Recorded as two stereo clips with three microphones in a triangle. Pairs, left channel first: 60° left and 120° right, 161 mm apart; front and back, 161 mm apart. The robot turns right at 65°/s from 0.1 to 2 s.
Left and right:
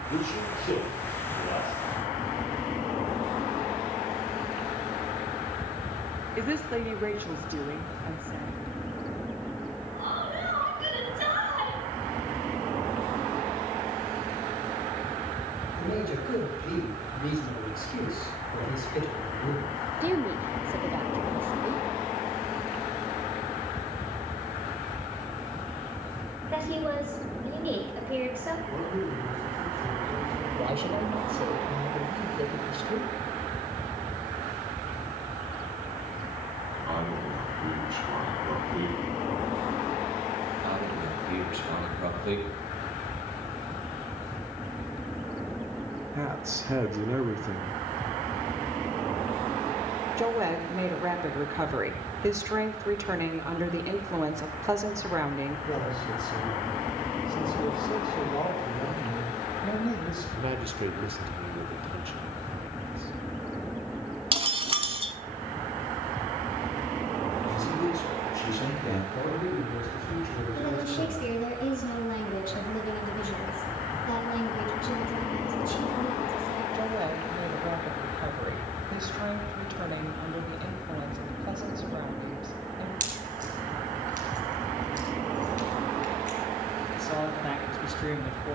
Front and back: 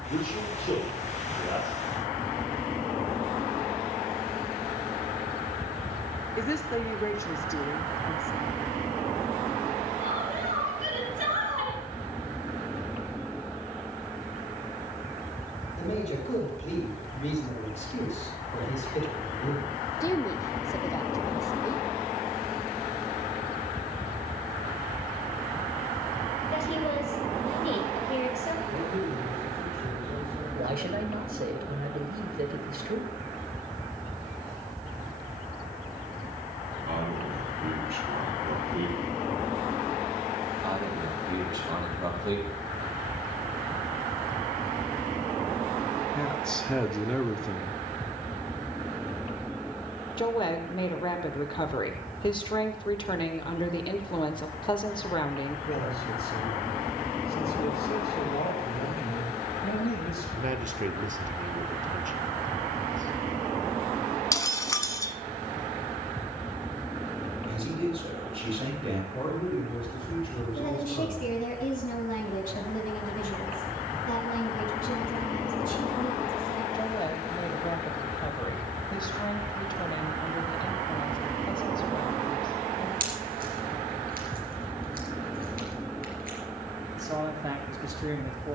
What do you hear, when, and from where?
0.1 s a man speaking: 10° left, 7 m; by 1.8 s 120° left, 7 m
6.4 s a woman speaking: 55° right, 1.1 m
9.9 s a woman speaking: 145° right, 6.5 m
15.8 s a man speaking: 40° left, 6 m
20.0 s a woman speaking: 55° right, 1.1 m
26.5 s a woman speaking: 45° right, 2.5 m
28.7 s a man speaking: 165° left, 4.5 m
30.6 s a man speaking: 170° right, 2 m
36.9 s a man speaking: straight behind, 4.5 m
40.6 s a man speaking: 120° right, 3 m
46.1 s a man speaking: 80° right, 0.9 m
50.2 s a woman speaking: 55° right, 1.4 m
55.7 s a man speaking: straight ahead, 3.5 m
60.4 s a man speaking: 160° right, 1.1 m
64.3 s breaking glass: 70° right, 0.8 m
67.5 s a man speaking: 125° left, 6 m
69.1 s a man speaking: 55° left, 8 m
70.5 s a woman speaking: 35° left, 3 m
76.7 s a woman speaking: 60° right, 2 m
83.0 s a pop: 155° right, 3 m
87.0 s a man speaking: 145° left, 1.2 m